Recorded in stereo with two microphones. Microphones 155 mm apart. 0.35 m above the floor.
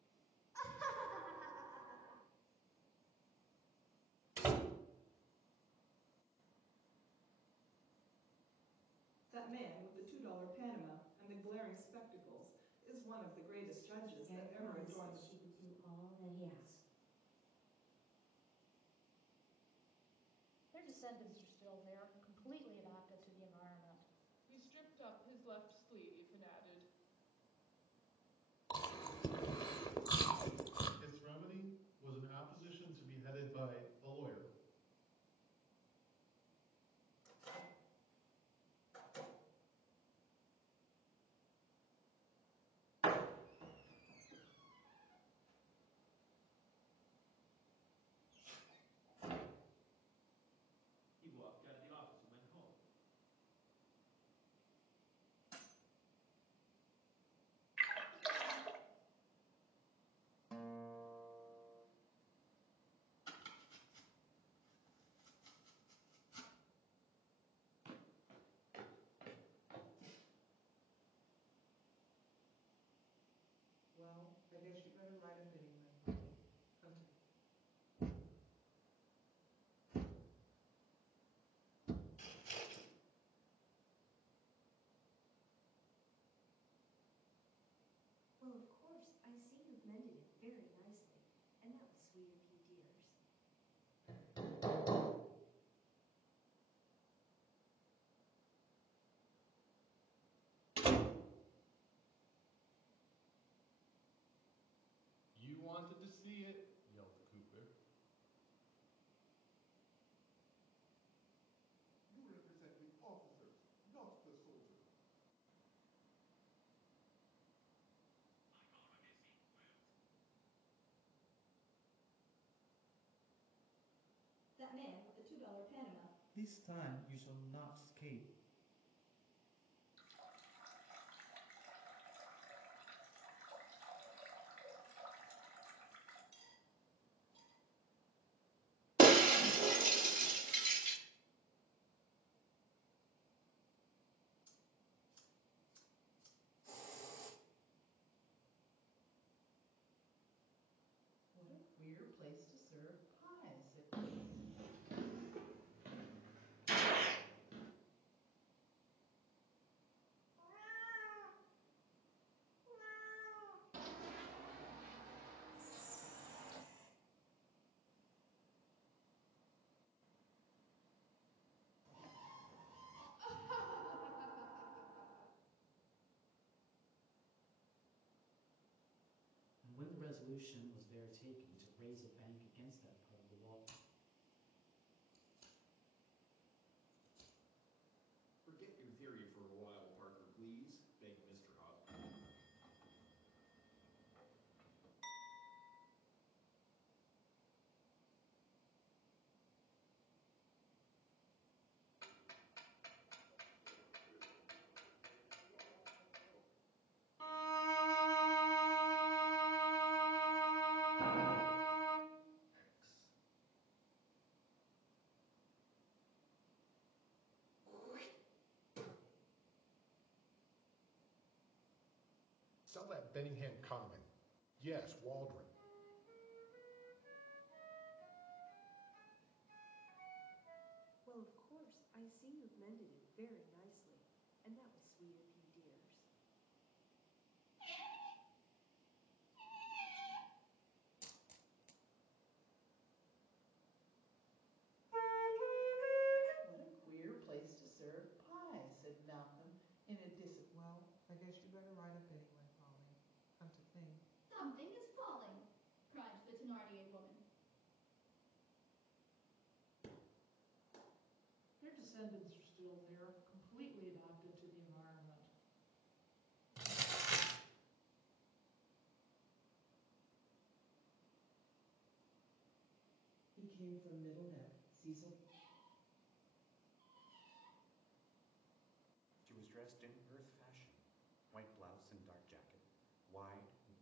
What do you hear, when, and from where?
0.6 s laughter: 15° left (ahead or behind), 0.9 m; by 2.2 s 30° right (ahead or behind), 1.0 m
4.4 s a door slam: 20° right (ahead or behind), 1.0 m
9.3 s a woman speaking: 70° right (ahead or behind), 4 m
14.2 s a woman speaking: 75° right (ahead or behind), 3.5 m
20.7 s a woman speaking: 15° left (ahead or behind), 1.3 m
24.5 s a woman speaking: 40° left (ahead or behind), 1.3 m
28.7 s chewing: 25° left (ahead or behind), 0.6 m
31.0 s a man speaking: 70° right (ahead or behind), 3.5 m
37.2 s a microwave: 5° left (ahead or behind), 3 m
43.0 s a door slam: 45° right (ahead or behind), 1.6 m
48.4 s tearing paper: 60° right (ahead or behind), 1.5 m
51.2 s a man speaking: 70° right (ahead or behind), 3.5 m
55.5 s a dropped coin: 70° right (ahead or behind), 4 m
57.8 s a splash: centre (ahead or behind), 1.0 m
60.5 s a guitar: 5° left (ahead or behind), 0.7 m
63.3 s chopping: 30° left (ahead or behind), 1.7 m
67.8 s footsteps: 55° right (ahead or behind), 1.6 m; by 69.9 s 70° right (ahead or behind), 2.5 m
70.0 s a snare drum: 20° left (ahead or behind), 3.5 m
73.9 s a woman speaking: 75° right (ahead or behind), 4 m
76.1 s a thud: 80° right, 0.9 m
82.2 s scissors: 55° left (ahead or behind), 1.2 m
88.4 s a woman speaking: 60° right (ahead or behind), 3 m
94.1 s hammering: 30° left (ahead or behind), 1.1 m
100.8 s a door slam: 35° right (ahead or behind), 0.8 m
105.3 s a man speaking: 35° left (ahead or behind), 1.4 m
112.1 s a man speaking: 30° left (ahead or behind), 2.5 m
118.5 s whispering: 65° right (ahead or behind), 3.5 m
124.6 s a woman speaking: 55° right (ahead or behind), 4.5 m
126.3 s a man speaking: 55° left (ahead or behind), 1.5 m
130.0 s a running tap: 65° right (ahead or behind), 1.8 m
136.3 s cutlery clinking: 45° right (ahead or behind), 1.9 m
139.0 s breaking glass: 60° right (ahead or behind), 0.9 m
144.5 s ticking: 10° right (ahead or behind), 2 m
146.7 s a hiss: 15° left (ahead or behind), 2.5 m
151.3 s a woman speaking: 65° right (ahead or behind), 2.5 m
153.9 s footsteps: 15° left (ahead or behind), 0.7 m; by 157.7 s 60° right (ahead or behind), 3.5 m
156.7 s a gunshot: 85° right, 1.0 m
160.4 s a cat meowing: 75° right (ahead or behind), 3 m
163.7 s running footsteps: 60° right (ahead or behind), 0.6 m; by 166.6 s 80° right, 4.5 m
165.6 s whispering: 30° right (ahead or behind), 1.6 m
171.8 s a bird: 50° right (ahead or behind), 2.0 m
173.2 s laughter: 60° right (ahead or behind), 3 m
179.6 s a man speaking: 65° right (ahead or behind), 2.5 m
183.7 s scissors: 85° right, 4 m
188.5 s a man speaking: 25° left (ahead or behind), 3 m
191.9 s a sliding door: 5° left (ahead or behind), 0.8 m
195.0 s a clink: 5° left (ahead or behind), 0.7 m
202.0 s ticking: 20° left (ahead or behind), 1.4 m
207.2 s a violin: 20° left (ahead or behind), 0.8 m
211.0 s boiling: 70° right (ahead or behind), 1.2 m
212.5 s whispering: 30° right (ahead or behind), 2.5 m
217.7 s throat clearing: 60° right (ahead or behind), 1.4 m
222.7 s a man speaking: 5° right (ahead or behind), 0.9 m
225.5 s a flute: 65° right (ahead or behind), 1.0 m
231.1 s a woman speaking: 10° left (ahead or behind), 0.8 m
237.6 s a squeak: 35° left (ahead or behind), 0.7 m
241.0 s a dropped coin: 75° left (ahead or behind), 0.7 m
244.9 s a flute: 20° left (ahead or behind), 3.5 m
246.4 s a woman speaking: 30° right (ahead or behind), 1.4 m
250.5 s a woman speaking: 25° left (ahead or behind), 1.2 m
254.3 s a woman speaking: 60° right (ahead or behind), 4.5 m
259.8 s an explosion: 40° left (ahead or behind), 2.5 m
261.6 s a woman speaking: 65° right (ahead or behind), 3.5 m
266.6 s crumpling: 20° right (ahead or behind), 0.9 m
273.4 s a woman speaking: 70° right (ahead or behind), 4.5 m
275.3 s a squeak: 85° right, 4.5 m
279.3 s a man speaking: centre (ahead or behind), 1.3 m